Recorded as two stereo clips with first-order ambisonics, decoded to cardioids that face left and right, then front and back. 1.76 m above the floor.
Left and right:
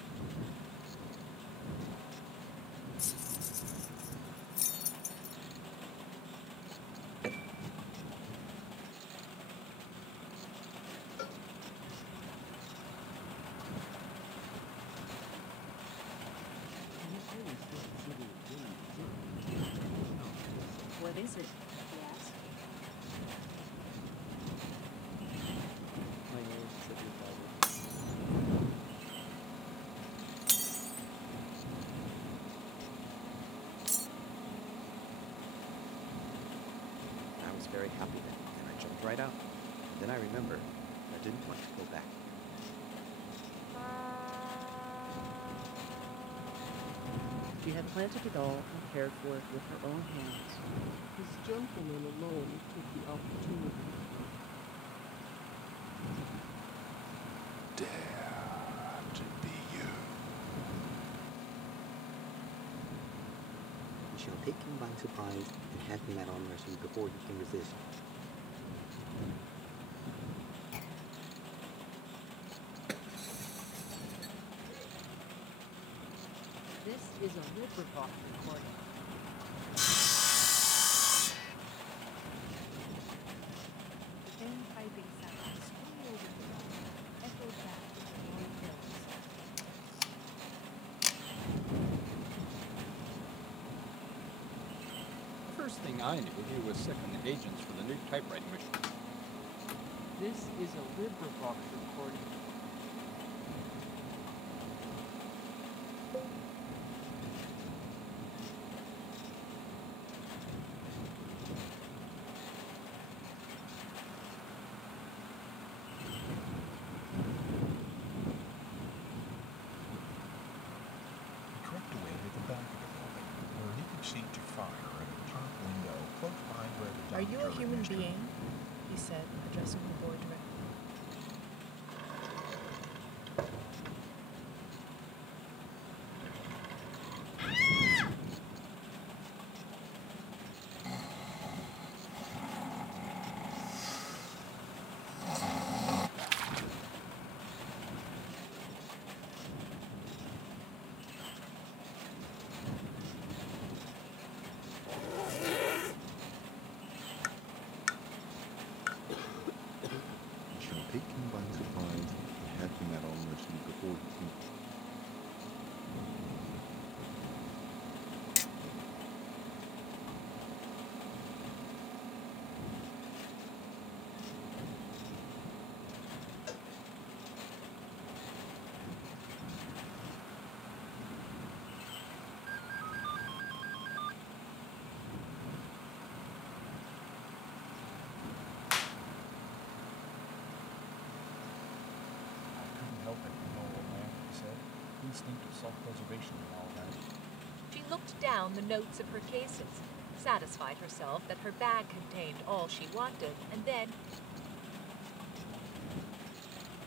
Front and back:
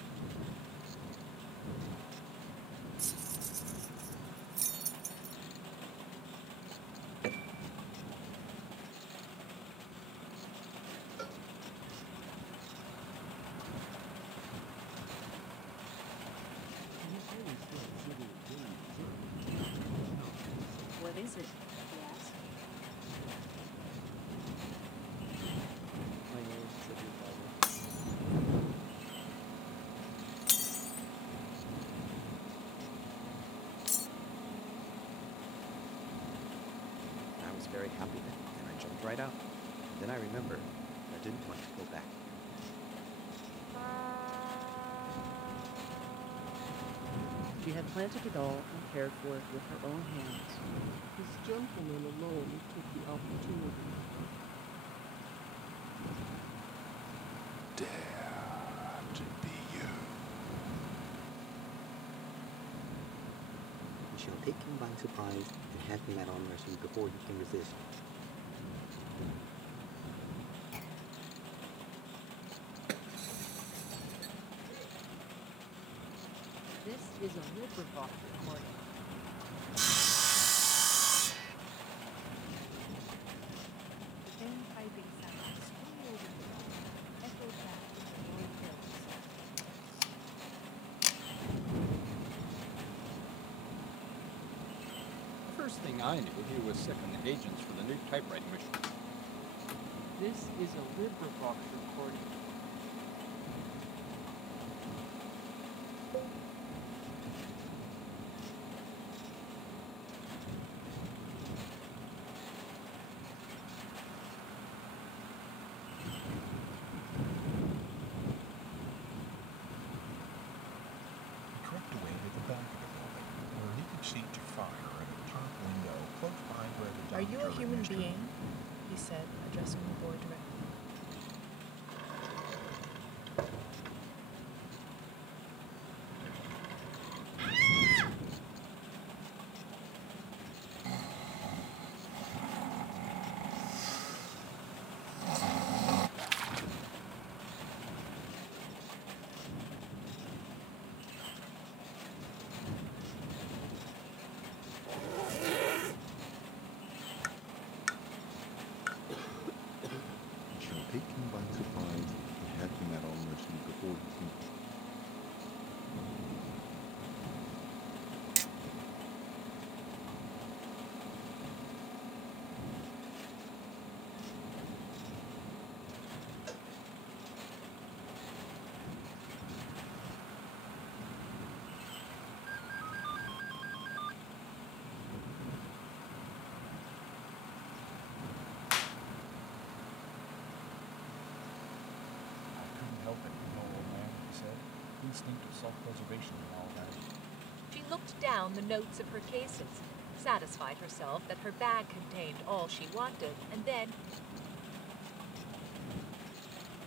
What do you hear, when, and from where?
3.0 s keys jangling: 125° left; by 5.3 s 120° left
7.2 s a piano: 155° right
11.2 s a cowbell: 110° left
17.0 s a man speaking: 150° left
21.0 s a woman speaking: 70° left
26.3 s a man speaking: 115° left
27.6 s breaking glass: 15° right
37.4 s a man speaking: 95° right
43.7 s a trumpet: straight behind
47.6 s a woman speaking: 120° right
51.2 s a woman speaking: 140° left
57.8 s whispering: 110° right
64.1 s a man speaking: 150° right
70.7 s a clunk: 70° left
72.9 s breaking glass: 170° right
76.8 s a man speaking: 75° left
79.8 s sawing: 130° left
84.3 s a woman speaking: 40° left
89.6 s a camera shutter: 25° left
95.5 s a man speaking: 145° right
98.7 s a cupboard door: 50° left
100.2 s a man speaking: 170° left
106.1 s a cowbell: 170° right
121.5 s a man speaking: 155° left
127.1 s a woman speaking: 120° right
131.9 s a sliding door: 140° right
137.4 s a scream: 155° left
140.8 s snoring: 175° left
146.2 s a splash: 125° right
154.9 s a zipper: 145° left
157.2 s tapping: 70° left
159.1 s a cough: 90° left
160.5 s a man speaking: 50° right
168.4 s hammering: 135° left
176.5 s a cowbell: 105° left
182.5 s a ringtone: 120° right
188.7 s a clap: 30° left
192.6 s a man speaking: 165° right
197.7 s a woman speaking: 130° right